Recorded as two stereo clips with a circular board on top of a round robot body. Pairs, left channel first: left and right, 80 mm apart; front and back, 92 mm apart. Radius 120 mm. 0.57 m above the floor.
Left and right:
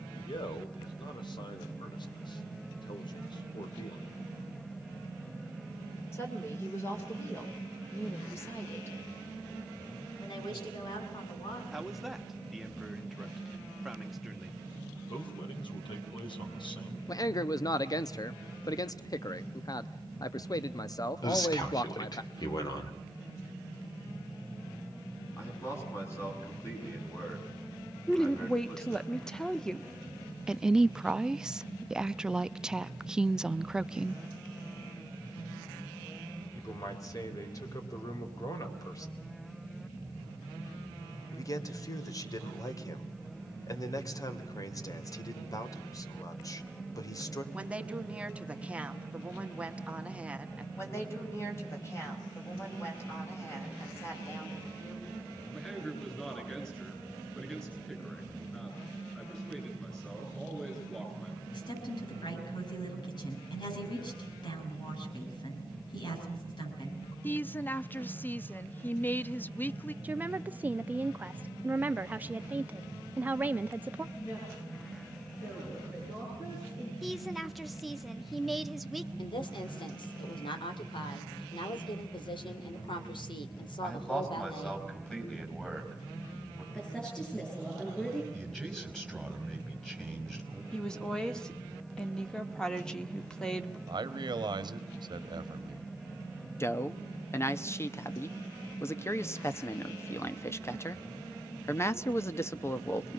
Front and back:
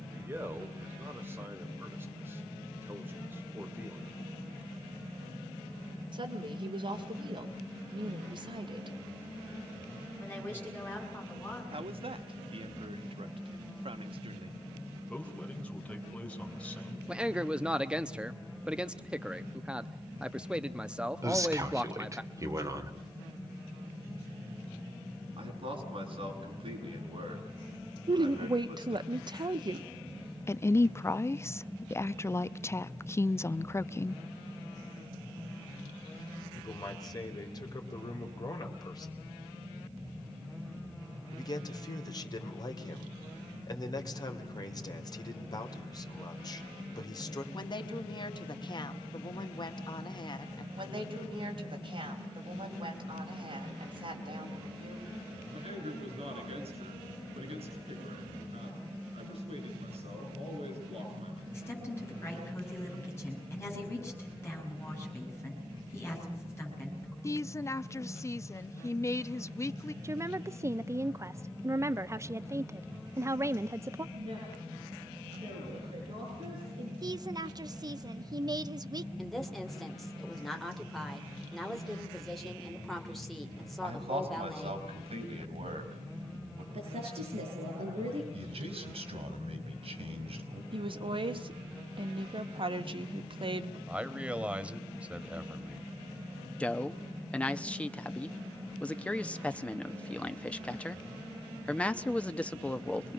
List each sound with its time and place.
0.1 s a man speaking: 110° left, 2.5 m
6.1 s a woman speaking: 150° left, 2 m
10.2 s a woman speaking: 70° left, 7 m
11.7 s a man speaking: straight behind, 1.4 m
15.1 s a man speaking: 75° left, 3.5 m
17.1 s a man speaking: 105° left, 0.8 m
21.2 s a man speaking: 125° left, 2.5 m
25.4 s a man speaking: 145° left, 6 m
28.1 s a woman speaking: 170° left, 0.9 m
30.5 s a woman speaking: 15° right, 0.6 m
36.5 s a man speaking: 45° left, 3.5 m
41.3 s a man speaking: 45° left, 2.5 m
47.5 s a woman speaking: 20° right, 1.7 m
50.8 s a woman speaking: 145° left, 4.5 m
55.5 s a man speaking: 170° left, 8.5 m
61.5 s a woman speaking: 65° left, 9.5 m
67.2 s a woman speaking: 35° left, 0.7 m
70.0 s a woman speaking: 145° right, 0.7 m
74.2 s a woman speaking: 140° left, 8.5 m
77.0 s a woman speaking: straight behind, 0.9 m
79.2 s a woman speaking: 90° left, 2.5 m
83.8 s a man speaking: 170° left, 5 m
86.7 s a woman speaking: 170° left, 9.5 m
88.3 s a man speaking: 175° left, 4 m
90.7 s a woman speaking: 170° left, 1.6 m
93.9 s a man speaking: 105° right, 1.2 m
96.6 s a man speaking: 70° left, 1.0 m